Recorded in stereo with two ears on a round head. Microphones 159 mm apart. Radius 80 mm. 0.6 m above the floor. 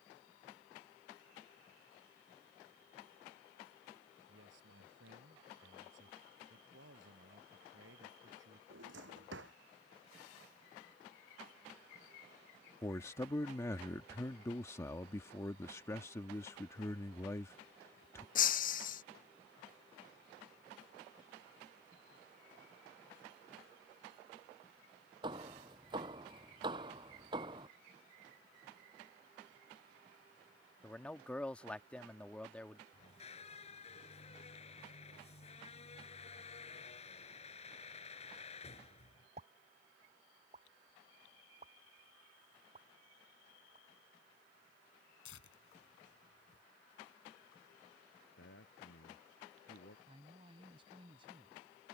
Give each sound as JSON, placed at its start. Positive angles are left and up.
{"t": 4.3, "sound": "a man speaking", "side_deg": -75}
{"t": 8.7, "sound": "a drawer", "side_deg": -70}
{"t": 12.8, "sound": "a man speaking", "side_deg": 15}
{"t": 18.4, "sound": "breaking glass", "side_deg": 50}
{"t": 25.2, "sound": "hammering", "side_deg": -25}
{"t": 30.8, "sound": "a man speaking", "side_deg": 10}
{"t": 32.9, "sound": "a squeak", "side_deg": 40}
{"t": 39.4, "sound": "a pop", "side_deg": -35}
{"t": 45.2, "sound": "tearing paper", "side_deg": 80}
{"t": 48.4, "sound": "a man speaking", "side_deg": 65}
{"t": 50.1, "sound": "a man speaking", "side_deg": -30}